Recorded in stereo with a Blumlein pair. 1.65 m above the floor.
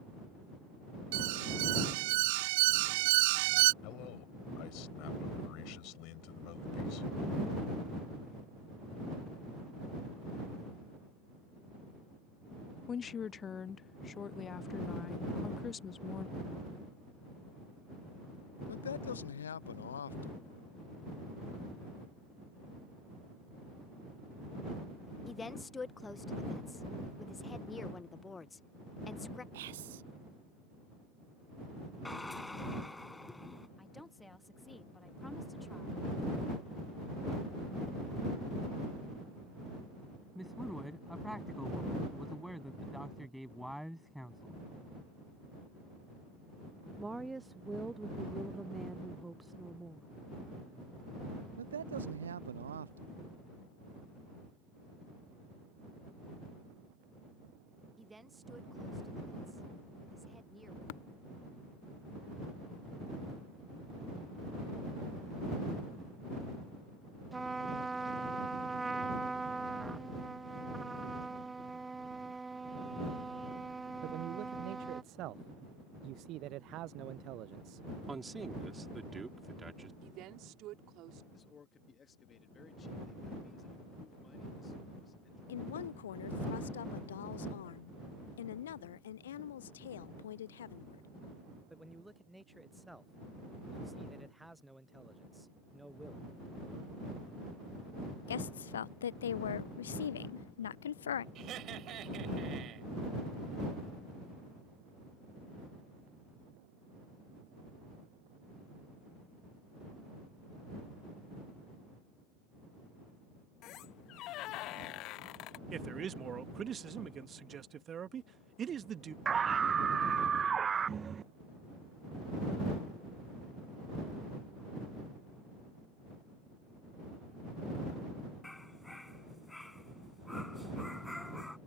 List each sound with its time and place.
1.1 s an alarm: 50° right
3.8 s a man speaking: 40° left
12.9 s a woman speaking: 20° left
18.7 s a man speaking: 65° left
25.3 s a woman speaking: 15° left
29.5 s whispering: 55° right
32.0 s a drill: 10° left
33.8 s a woman speaking: 5° left
40.4 s a man speaking: straight ahead
47.0 s a woman speaking: 10° right
51.6 s a man speaking: 70° right
58.0 s a woman speaking: 10° right
60.9 s tapping: 50° left
67.3 s a trumpet: 10° right
74.0 s a man speaking: 35° right
78.1 s a man speaking: 10° right
80.0 s a woman speaking: 35° right
81.3 s a man speaking: 20° left
85.5 s a woman speaking: 60° left
91.7 s a man speaking: 5° right
98.3 s a woman speaking: 65° left
101.3 s laughter: 30° right
113.6 s a squeak: 35° left
115.7 s a man speaking: 25° right
119.2 s a scream: 20° right
128.4 s a dog barking: 5° left